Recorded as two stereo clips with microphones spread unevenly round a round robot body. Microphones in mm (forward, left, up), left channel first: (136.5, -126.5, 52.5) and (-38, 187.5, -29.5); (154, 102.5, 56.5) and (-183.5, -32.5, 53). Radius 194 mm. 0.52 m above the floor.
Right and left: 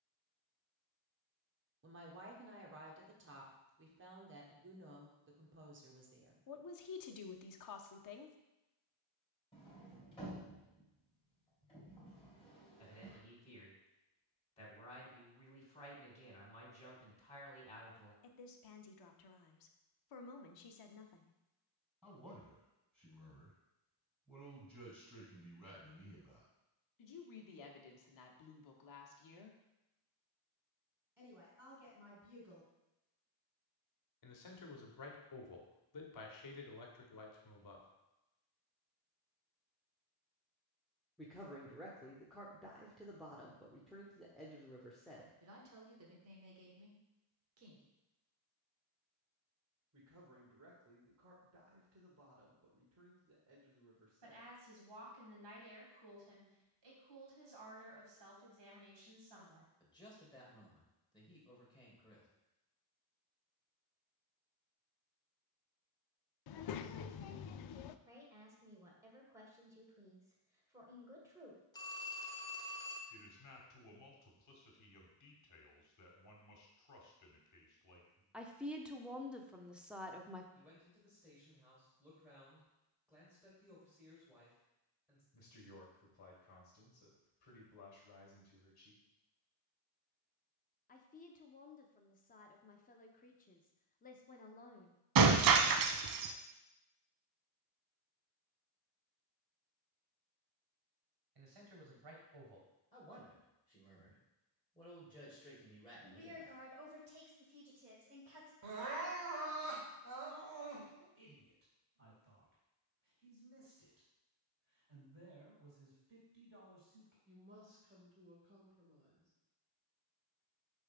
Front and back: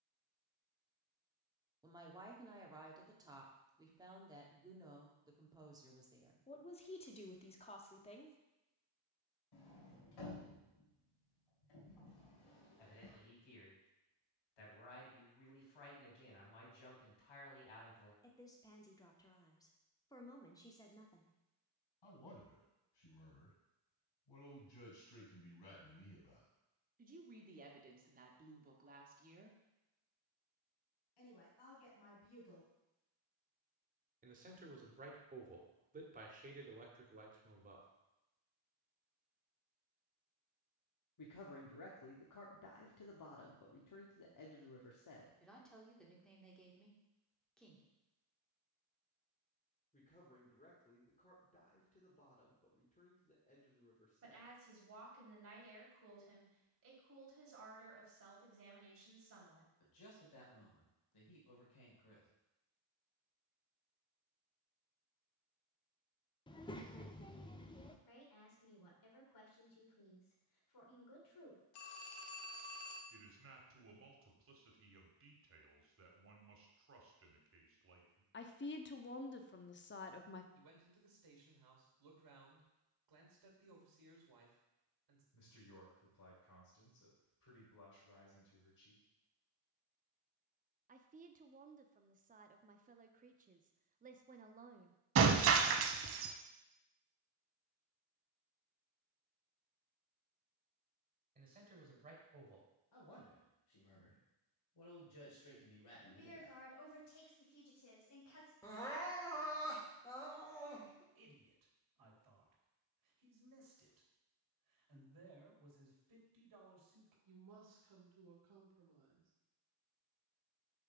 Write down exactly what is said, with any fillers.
When my wife and I arrived at the top, we found that Gounod, the composer, was there. What was he to do with these costly things? Ahead, he feared that were I to be really frightened again, I might jump entirely out of the... At this, Pansy dropped her eyes. For a moment, she said nothing. I wonder, she murmured, what old Judge Strait can be writing to me about. Did you read the evidence in that blue book last year? Anyway, I'll get my bugle. In the center was a bright oval, lit by shaded electric lights from above. Recovering directly, the cart dived to the bottom, but returning to the edge of the river said, Did I tell you the nickname they gave me? King. Recovering directly, the cart dived to the bottom, but returning to the edge of the river said, But as his walk in the night air cooled him, it cooled his ardor of self-examination somewhat. But just at that moment, the heat overcame Chris. Pray ask me whatever questions you please, for in good truth, it is not to a multiplicity of details that one must trust in a case like this. I feared to wander from the sight of my... He went into the station house, looked round, glanced at the overseer's wife, and... Mister York, replied Constance, a pretty blush rising to her cheek. I feared to wander from the sight of my fellow creatures, lest when alone... In the center was a bright oval. I wonder, she murmured, what old Judge Strait can be writing to me about. The rear guard overtakes the fugitives and cuts... Idiot, I thought. He's missed it. And there was his fifty dollar suitcase. You must come to a compromise.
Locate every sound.
1.8 s a woman speaking: 125° left, 1.4 m
6.5 s a woman speaking: 40° right, 0.8 m
9.5 s a sliding door: 20° left, 2.5 m
12.8 s a man speaking: 15° left, 3 m
18.2 s a woman speaking: 55° right, 0.9 m
22.0 s a man speaking: 35° left, 4 m
27.0 s a woman speaking: 100° right, 1.0 m
31.2 s a woman speaking: 35° left, 3.5 m
34.2 s a man speaking: 95° right, 1.2 m
41.2 s a man speaking: 40° left, 1.0 m
45.4 s a woman speaking: 110° left, 1.7 m
49.9 s a man speaking: 90° left, 1.6 m
54.2 s a woman speaking: 150° left, 3 m
59.8 s a man speaking: 20° left, 2.5 m
66.5 s a child speaking: 50° right, 0.5 m
68.1 s a woman speaking: 45° left, 2 m
71.7 s a phone ringing: 25° left, 1.0 m
73.1 s a man speaking: 110° right, 1.4 m
78.3 s a woman speaking: 55° left, 0.7 m
80.5 s a man speaking: 160° right, 2.5 m
85.3 s a man speaking: 15° right, 2.5 m
90.9 s a woman speaking: 130° right, 0.6 m
95.2 s breaking glass: 155° left, 0.5 m
101.3 s a man speaking: 135° left, 3 m
102.9 s a man speaking: 20° left, 2.5 m
106.0 s a woman speaking: 55° left, 2 m
108.6 s crying: 105° left, 1.8 m
111.2 s a man speaking: 175° left, 3 m
117.3 s a woman speaking: 175° right, 1.7 m